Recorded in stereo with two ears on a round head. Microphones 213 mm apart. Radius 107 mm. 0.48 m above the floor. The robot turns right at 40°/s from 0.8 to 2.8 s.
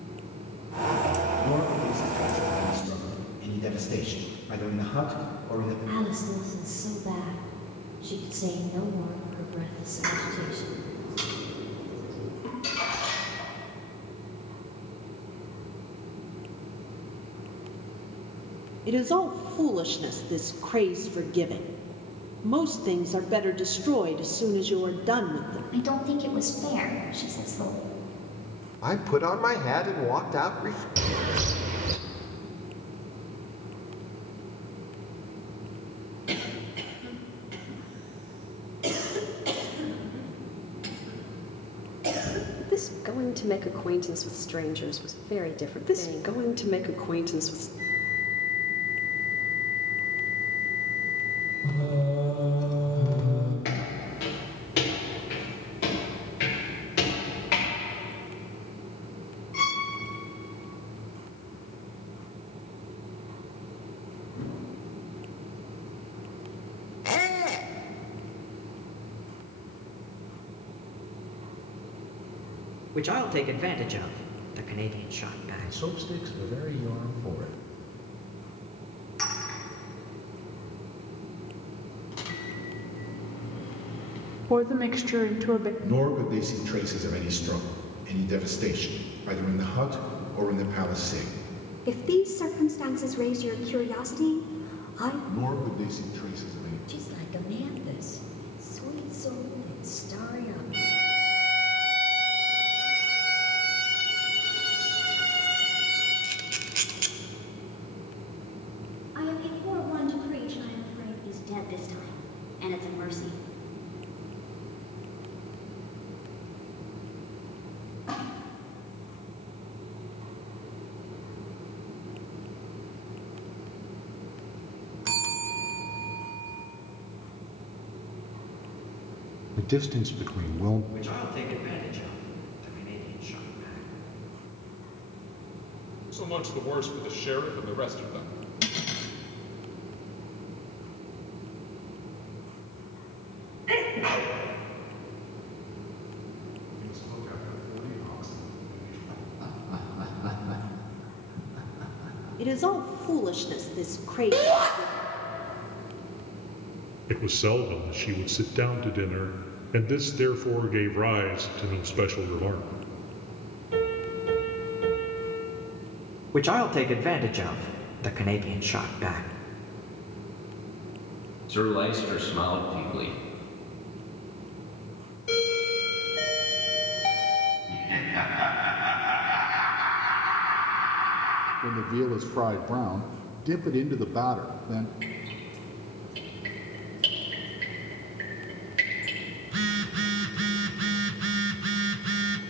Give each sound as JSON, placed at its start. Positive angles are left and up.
{"t": 1.4, "sound": "a man speaking", "azimuth_deg": 45, "distance_m": 2.5}
{"t": 5.9, "sound": "a woman speaking", "side_deg": -50, "distance_m": 2.0}
{"t": 9.9, "sound": "a pop", "side_deg": -50, "distance_m": 7.0}
{"t": 12.4, "sound": "crumpling", "side_deg": 30, "distance_m": 6.5}
{"t": 18.9, "sound": "a woman speaking", "side_deg": -25, "distance_m": 0.7}
{"t": 25.7, "sound": "a woman speaking", "side_deg": 75, "distance_m": 4.5}
{"t": 28.8, "sound": "a man speaking", "side_deg": 15, "distance_m": 1.2}
{"t": 31.0, "sound": "a bird", "side_deg": -35, "distance_m": 0.6}
{"t": 36.3, "sound": "a cough", "side_deg": -55, "distance_m": 3.5}
{"t": 42.6, "sound": "a woman speaking", "side_deg": 20, "distance_m": 0.7}
{"t": 45.8, "sound": "a woman speaking", "side_deg": 30, "distance_m": 0.8}
{"t": 47.8, "sound": "a flute", "side_deg": 70, "distance_m": 6.0}
{"t": 51.6, "sound": "singing", "side_deg": 20, "distance_m": 3.5}
{"t": 53.6, "sound": "footsteps", "side_deg": 50, "distance_m": 5.0}
{"t": 59.5, "sound": "a violin", "side_deg": 50, "distance_m": 3.5}
{"t": 64.3, "sound": "a whoosh", "side_deg": 75, "distance_m": 7.0}
{"t": 67.0, "sound": "a squeak", "side_deg": 75, "distance_m": 0.8}
{"t": 73.0, "sound": "a man speaking", "side_deg": -45, "distance_m": 1.1}
{"t": 75.6, "sound": "a man speaking", "side_deg": -15, "distance_m": 1.7}
{"t": 79.2, "sound": "a clink", "side_deg": 0, "distance_m": 6.0}
{"t": 82.1, "sound": "a microwave", "side_deg": 75, "distance_m": 2.5}
{"t": 84.5, "sound": "a woman speaking", "side_deg": -15, "distance_m": 0.8}
{"t": 85.8, "sound": "a man speaking", "side_deg": -45, "distance_m": 2.0}
{"t": 91.9, "sound": "a woman speaking", "side_deg": 15, "distance_m": 1.1}
{"t": 95.3, "sound": "a man speaking", "side_deg": 25, "distance_m": 3.0}
{"t": 96.9, "sound": "a woman speaking", "side_deg": 70, "distance_m": 2.0}
{"t": 100.7, "sound": "a violin", "side_deg": -25, "distance_m": 4.0}
{"t": 106.2, "sound": "a camera shutter", "side_deg": -35, "distance_m": 0.6}
{"t": 109.2, "sound": "a woman speaking", "side_deg": -65, "distance_m": 5.5}
{"t": 111.2, "sound": "a woman speaking", "side_deg": 40, "distance_m": 3.5}
{"t": 118.1, "sound": "a splash", "side_deg": 5, "distance_m": 7.5}
{"t": 125.0, "sound": "a bell", "side_deg": -55, "distance_m": 0.9}
{"t": 129.6, "sound": "a man speaking", "side_deg": -15, "distance_m": 0.8}
{"t": 130.9, "sound": "a man speaking", "side_deg": 50, "distance_m": 5.5}
{"t": 136.1, "sound": "a man speaking", "side_deg": 30, "distance_m": 1.9}
{"t": 138.6, "sound": "cutlery clinking", "side_deg": 55, "distance_m": 1.4}
{"t": 143.7, "sound": "a sneeze", "side_deg": -70, "distance_m": 4.5}
{"t": 146.8, "sound": "a man speaking", "side_deg": -65, "distance_m": 5.5}
{"t": 149.1, "sound": "laughter", "side_deg": -70, "distance_m": 5.5}
{"t": 152.4, "sound": "a woman speaking", "side_deg": 30, "distance_m": 0.8}
{"t": 154.3, "sound": "a shout", "side_deg": -25, "distance_m": 0.7}
{"t": 157.1, "sound": "a man speaking", "side_deg": -40, "distance_m": 0.9}
{"t": 163.7, "sound": "a piano", "side_deg": -70, "distance_m": 4.5}
{"t": 166.3, "sound": "a man speaking", "side_deg": -10, "distance_m": 1.0}
{"t": 171.5, "sound": "a man speaking", "side_deg": 25, "distance_m": 4.0}
{"t": 175.3, "sound": "a doorbell", "side_deg": 40, "distance_m": 4.0}
{"t": 177.7, "sound": "laughter", "side_deg": -20, "distance_m": 3.5}
{"t": 181.6, "sound": "a man speaking", "side_deg": -20, "distance_m": 0.7}
{"t": 185.0, "sound": "dripping", "side_deg": -70, "distance_m": 5.0}
{"t": 189.4, "sound": "a phone buzzing", "side_deg": -60, "distance_m": 0.6}